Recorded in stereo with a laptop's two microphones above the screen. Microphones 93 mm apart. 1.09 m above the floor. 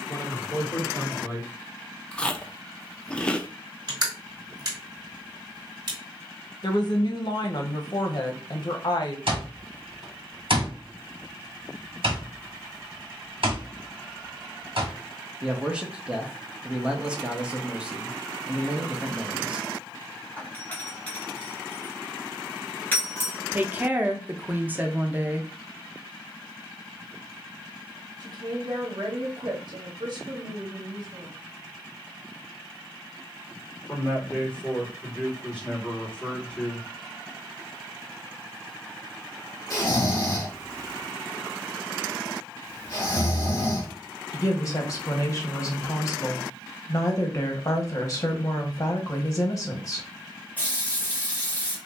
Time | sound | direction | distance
0.1 | a man speaking | 35° left (ahead or behind) | 3 m
2.1 | chewing | 10° left (ahead or behind) | 0.6 m
3.9 | crushing | 50° right (ahead or behind) | 2.5 m
6.6 | a woman speaking | 50° left (ahead or behind) | 0.8 m
9.3 | an alarm clock | 70° right (ahead or behind) | 1.5 m
15.4 | a man speaking | 10° right (ahead or behind) | 0.9 m
20.4 | a doorbell | 20° left (ahead or behind) | 1.7 m
23.5 | a woman speaking | 20° right (ahead or behind) | 0.5 m
28.2 | a woman speaking | 50° right (ahead or behind) | 1.3 m
33.9 | a man speaking | 15° left (ahead or behind) | 2.5 m
39.7 | snoring | 40° left (ahead or behind) | 1.9 m
44.3 | a woman speaking | 35° left (ahead or behind) | 1.4 m
50.6 | a running tap | 20° left (ahead or behind) | 3 m